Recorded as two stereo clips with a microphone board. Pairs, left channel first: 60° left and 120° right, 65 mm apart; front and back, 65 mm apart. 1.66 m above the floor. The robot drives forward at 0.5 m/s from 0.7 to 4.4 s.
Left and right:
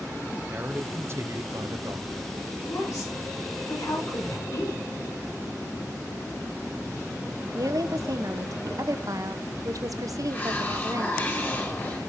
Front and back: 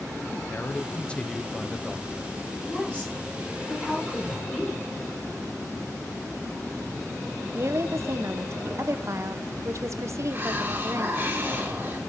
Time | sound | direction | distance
0.5 | a man speaking | 60° right | 1.0 m
2.6 | a woman speaking | 75° left | 7.5 m
7.5 | a woman speaking | 140° right | 1.0 m
10.3 | a hiss | 120° left | 3 m